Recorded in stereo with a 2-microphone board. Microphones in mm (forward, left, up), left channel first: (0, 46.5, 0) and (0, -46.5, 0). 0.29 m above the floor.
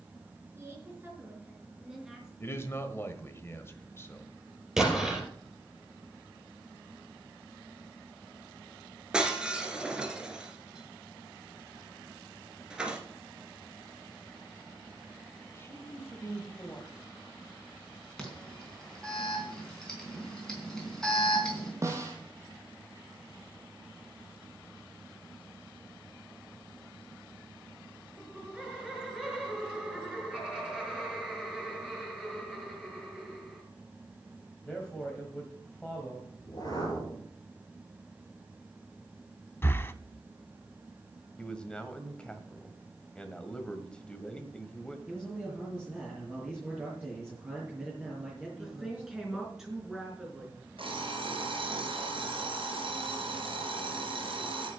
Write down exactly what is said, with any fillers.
He ate his supper with them, and then asked them. It is not likely, he answered himself. Therefore, it would follow he was now in the capital and at liberty to do anything he would. He was only a harmless lad, and while these were dark days, a crime committed now might yet be. The thing came up too rapidly.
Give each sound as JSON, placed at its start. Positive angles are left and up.
{"t": 0.6, "sound": "a woman speaking", "side_deg": -30, "distance_m": 4.5}
{"t": 2.4, "sound": "a man speaking", "side_deg": 25, "distance_m": 1.3}
{"t": 4.8, "sound": "an explosion", "side_deg": -5, "distance_m": 3.0}
{"t": 9.1, "sound": "breaking glass", "side_deg": -10, "distance_m": 2.0}
{"t": 15.5, "sound": "a woman speaking", "side_deg": 25, "distance_m": 2.0}
{"t": 18.2, "sound": "an alarm", "side_deg": 5, "distance_m": 4.0}
{"t": 21.8, "sound": "a snare drum", "side_deg": -35, "distance_m": 1.9}
{"t": 28.2, "sound": "laughter", "side_deg": -10, "distance_m": 4.5}
{"t": 34.6, "sound": "a man speaking", "side_deg": 10, "distance_m": 1.9}
{"t": 36.4, "sound": "a whoosh", "side_deg": 45, "distance_m": 3.5}
{"t": 39.6, "sound": "breathing", "side_deg": 25, "distance_m": 0.5}
{"t": 41.4, "sound": "a man speaking", "side_deg": 10, "distance_m": 1.5}
{"t": 45.1, "sound": "a man speaking", "side_deg": -20, "distance_m": 4.5}
{"t": 48.6, "sound": "a woman speaking", "side_deg": -5, "distance_m": 4.5}
{"t": 50.8, "sound": "an alarm clock", "side_deg": -75, "distance_m": 3.0}